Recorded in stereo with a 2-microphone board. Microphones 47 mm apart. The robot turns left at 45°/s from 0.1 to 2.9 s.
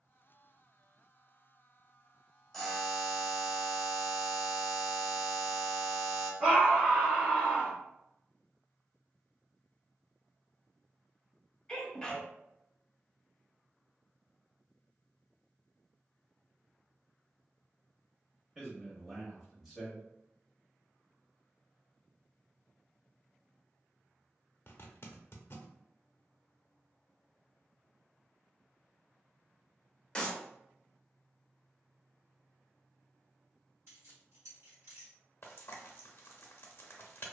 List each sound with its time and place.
2.5 s a buzzer: 10° left (ahead or behind), 0.8 m; by 6.3 s 5° right (ahead or behind), 0.8 m
6.4 s a scream: 30° right (ahead or behind), 1.3 m
11.7 s a sneeze: 15° left (ahead or behind), 0.6 m
18.6 s a man speaking: 10° right (ahead or behind), 0.7 m
24.7 s a zipper: 60° left (ahead or behind), 0.5 m
30.1 s a clap: 20° left (ahead or behind), 0.8 m
33.9 s keys jangling: 60° right (ahead or behind), 1.1 m
35.4 s frying: 60° left (ahead or behind), 0.6 m